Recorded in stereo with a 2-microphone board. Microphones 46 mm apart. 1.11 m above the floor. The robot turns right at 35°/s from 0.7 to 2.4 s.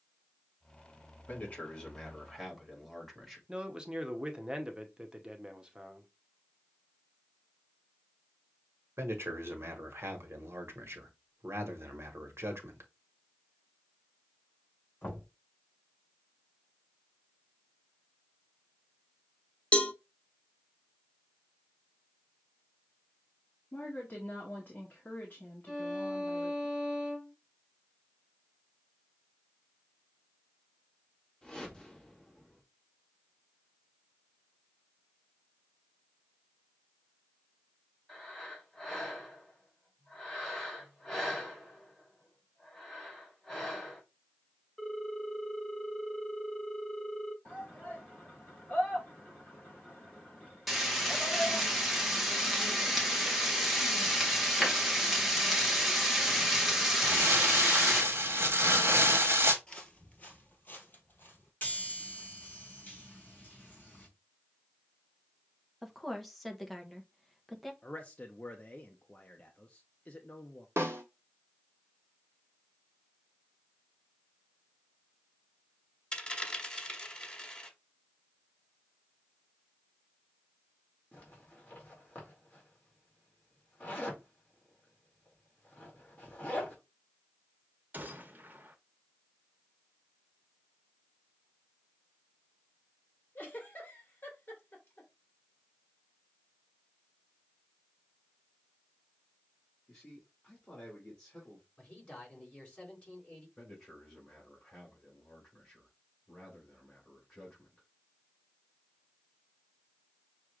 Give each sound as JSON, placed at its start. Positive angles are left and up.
{"t": 1.3, "sound": "a man speaking", "azimuth_deg": 140, "distance_m": 1.9}
{"t": 3.5, "sound": "a man speaking", "side_deg": -20, "distance_m": 0.8}
{"t": 9.0, "sound": "a man speaking", "side_deg": -65, "distance_m": 1.2}
{"t": 15.0, "sound": "knocking", "side_deg": 40, "distance_m": 3.5}
{"t": 19.7, "sound": "a cowbell", "side_deg": 25, "distance_m": 0.7}
{"t": 23.7, "sound": "a woman speaking", "side_deg": 40, "distance_m": 1.2}
{"t": 25.7, "sound": "a violin", "side_deg": 10, "distance_m": 2.5}
{"t": 31.4, "sound": "a whoosh", "side_deg": 20, "distance_m": 1.7}
{"t": 38.1, "sound": "breathing", "side_deg": 15, "distance_m": 3.5}
{"t": 44.8, "sound": "a ringtone", "side_deg": 10, "distance_m": 1.1}
{"t": 47.5, "sound": "a shout", "side_deg": 30, "distance_m": 3.0}
{"t": 50.7, "sound": "frying", "side_deg": 0, "distance_m": 1.2}
{"t": 57.0, "sound": "crumpling", "side_deg": -65, "distance_m": 1.2}
{"t": 59.6, "sound": "footsteps", "side_deg": 20, "distance_m": 1.2}
{"t": 61.6, "sound": "a chime", "side_deg": 40, "distance_m": 2.5}
{"t": 65.8, "sound": "a woman speaking", "side_deg": 0, "distance_m": 0.9}
{"t": 67.8, "sound": "a man speaking", "side_deg": 30, "distance_m": 0.6}
{"t": 70.8, "sound": "a snare drum", "side_deg": -65, "distance_m": 1.1}
{"t": 76.1, "sound": "a dropped coin", "side_deg": 20, "distance_m": 1.1}
{"t": 81.1, "sound": "a zipper", "side_deg": 30, "distance_m": 2.0}
{"t": 87.9, "sound": "a gunshot", "side_deg": -40, "distance_m": 0.8}
{"t": 93.3, "sound": "a giggle", "side_deg": 45, "distance_m": 1.7}
{"t": 99.9, "sound": "a man speaking", "side_deg": 15, "distance_m": 2.0}
{"t": 101.8, "sound": "a man speaking", "side_deg": 20, "distance_m": 3.5}
{"t": 103.6, "sound": "a man speaking", "side_deg": 20, "distance_m": 3.5}